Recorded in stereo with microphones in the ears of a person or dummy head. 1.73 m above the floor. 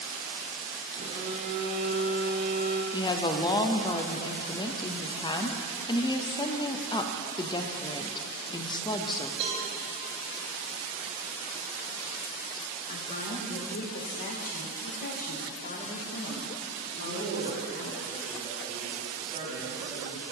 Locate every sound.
0.9 s a phone buzzing: 35° right (ahead or behind), 0.8 m
2.9 s a woman speaking: 20° left (ahead or behind), 0.5 m
9.4 s a cowbell: 35° right (ahead or behind), 1.5 m
12.9 s a woman speaking: 40° left (ahead or behind), 0.6 m
16.9 s a man speaking: 35° right (ahead or behind), 2.5 m